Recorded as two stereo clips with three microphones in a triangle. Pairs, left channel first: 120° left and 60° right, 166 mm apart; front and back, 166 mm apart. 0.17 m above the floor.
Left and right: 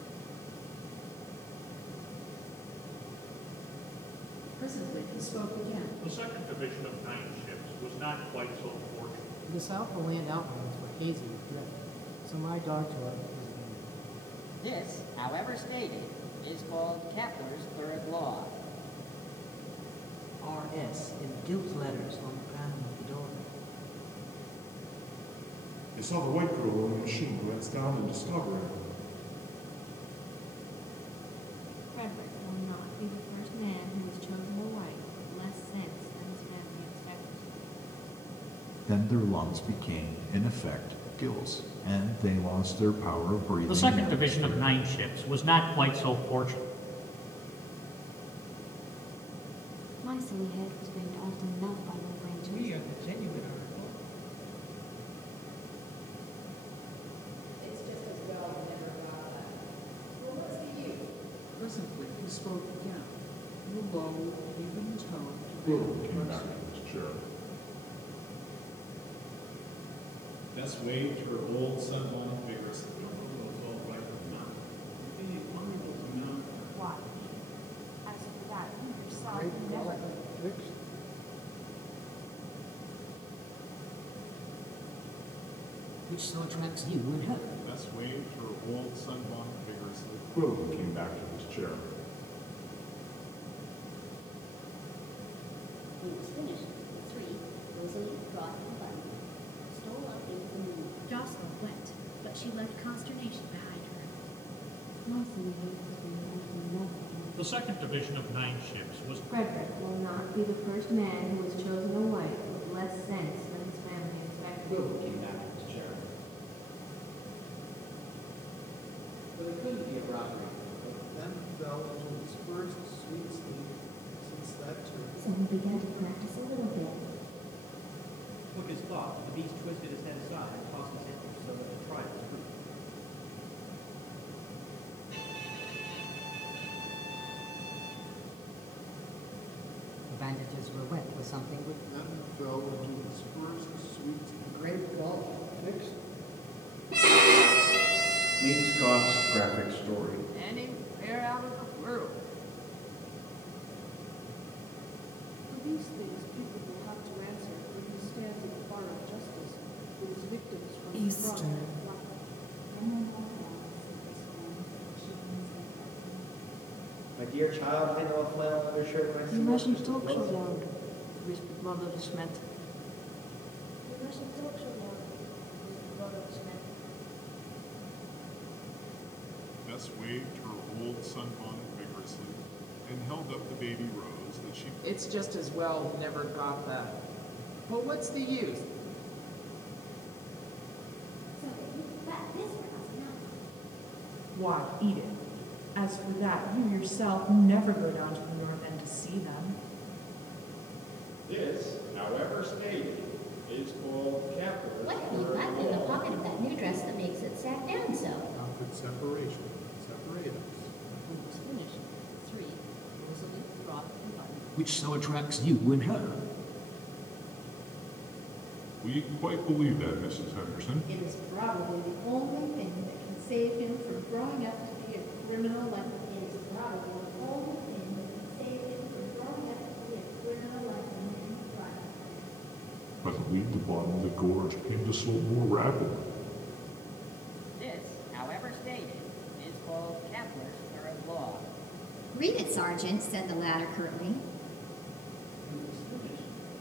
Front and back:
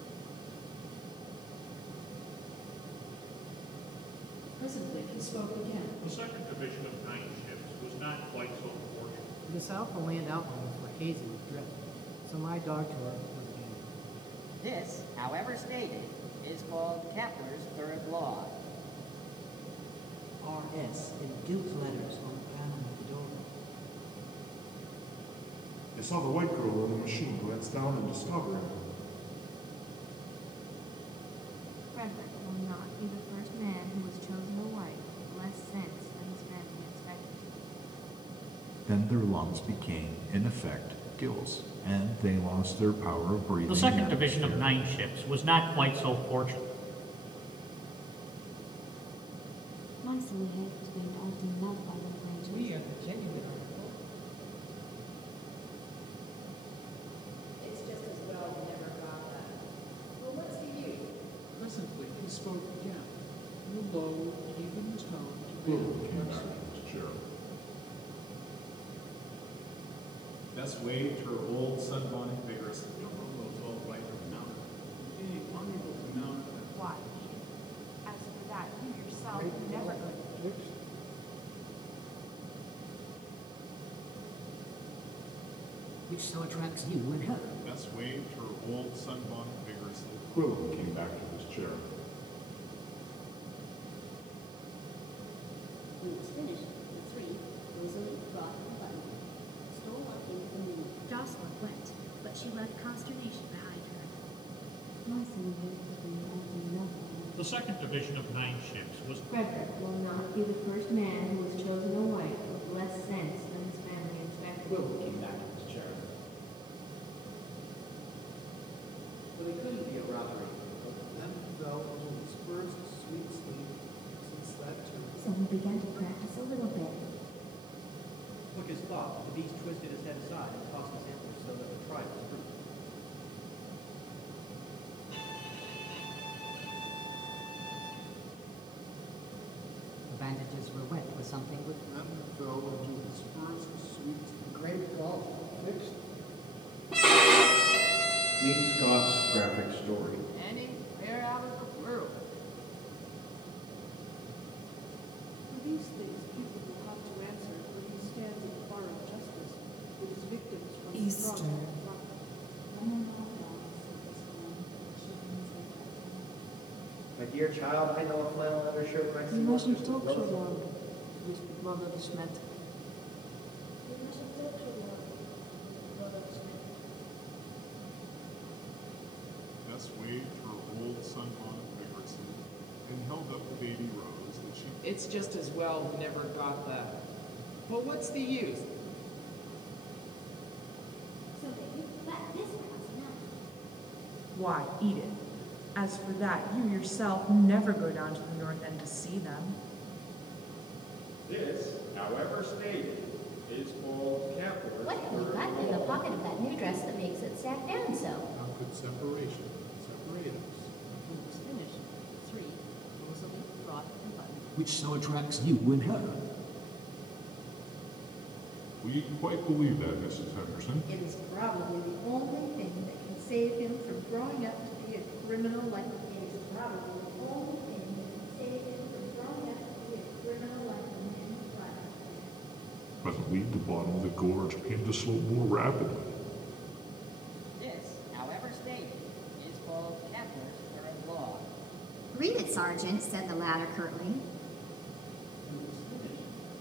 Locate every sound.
4.6 s a woman speaking: 50° left, 5 m; by 5.9 s 60° left, 4.5 m
6.0 s a man speaking: 20° left, 6.5 m
9.5 s a man speaking: 105° right, 1.3 m
14.6 s a man speaking: 135° left, 1.1 m
20.4 s a woman speaking: 165° right, 1.9 m
26.0 s a man speaking: 35° right, 3 m
31.9 s a woman speaking: 125° left, 1.2 m
38.9 s a man speaking: 130° left, 1.0 m
43.7 s a man speaking: 125° left, 1.3 m
50.0 s a woman speaking: 25° left, 1.6 m
52.4 s a woman speaking: 125° left, 3 m
57.6 s a woman speaking: 35° right, 5 m
61.6 s a woman speaking: 50° left, 4.5 m
65.6 s a man speaking: 25° left, 5.5 m
70.5 s a man speaking: 65° right, 5 m
73.0 s a man speaking: 70° right, 3.5 m
76.7 s a woman speaking: 105° right, 1.4 m
79.1 s a man speaking: 160° right, 1.6 m
86.1 s a man speaking: 70° right, 1.4 m
87.7 s a man speaking: 95° left, 1.1 m
90.3 s a man speaking: 35° left, 5 m
96.0 s a woman speaking: straight ahead, 4 m
101.1 s a woman speaking: 110° left, 1.8 m
105.1 s a woman speaking: 70° left, 3.5 m
107.4 s a man speaking: 25° right, 1.5 m
109.3 s a woman speaking: 10° right, 1.6 m
114.7 s a man speaking: 40° right, 5.5 m
119.4 s a man speaking: straight ahead, 5.5 m
121.1 s a man speaking: 60° left, 6.5 m
125.2 s a woman speaking: 40° right, 4 m
128.6 s a man speaking: 25° right, 3 m
135.1 s a violin: 55° right, 5 m
140.1 s a man speaking: 120° right, 1.4 m
141.9 s a man speaking: 120° left, 2.5 m
144.4 s a man speaking: 55° right, 3.5 m
146.9 s a violin: 90° right, 2 m
148.4 s a man speaking: 30° left, 6 m
150.3 s a woman speaking: 5° left, 1.4 m
155.5 s a woman speaking: 120° right, 1.9 m
160.9 s a woman speaking: 40° left, 2 m
162.7 s a woman speaking: 60° right, 6.5 m
167.2 s a man speaking: 15° right, 4.5 m
169.3 s a woman speaking: 160° right, 1.0 m
173.9 s a woman speaking: 30° left, 5.5 m
179.7 s a man speaking: 150° right, 1.1 m
184.8 s a woman speaking: 5° right, 1.4 m
191.3 s a woman speaking: 45° left, 5.5 m
194.3 s a woman speaking: 90° right, 1.9 m
201.3 s a man speaking: 15° right, 4.5 m
204.8 s a woman speaking: 75° right, 3.5 m
208.3 s a man speaking: 145° left, 2.5 m
211.1 s a woman speaking: 40° right, 1.4 m
214.6 s a man speaking: 160° right, 1.2 m
218.8 s a man speaking: 10° left, 1.5 m
220.9 s a woman speaking: 20° right, 3.5 m
226.1 s a woman speaking: 5° right, 6.5 m
233.0 s a man speaking: 85° right, 1.5 m
237.6 s a man speaking: 175° right, 1.3 m
242.1 s a woman speaking: 110° left, 1.6 m
245.4 s a woman speaking: straight ahead, 7 m